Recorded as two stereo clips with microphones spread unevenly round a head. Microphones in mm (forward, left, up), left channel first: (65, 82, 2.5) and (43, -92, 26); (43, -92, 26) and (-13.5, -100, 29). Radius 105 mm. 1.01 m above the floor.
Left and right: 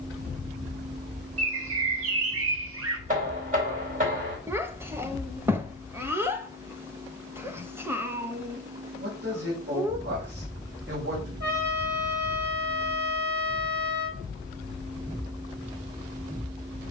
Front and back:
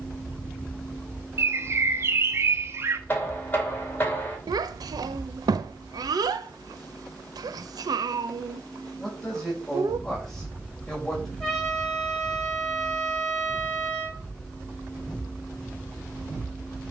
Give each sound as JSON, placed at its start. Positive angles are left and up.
{"t": 1.4, "sound": "a bird", "azimuth_deg": -125, "distance_m": 0.9}
{"t": 3.1, "sound": "knocking", "azimuth_deg": -50, "distance_m": 3.5}
{"t": 4.5, "sound": "a child speaking", "azimuth_deg": 180, "distance_m": 0.7}
{"t": 9.0, "sound": "a man speaking", "azimuth_deg": -75, "distance_m": 5.0}
{"t": 11.4, "sound": "a trumpet", "azimuth_deg": -70, "distance_m": 4.5}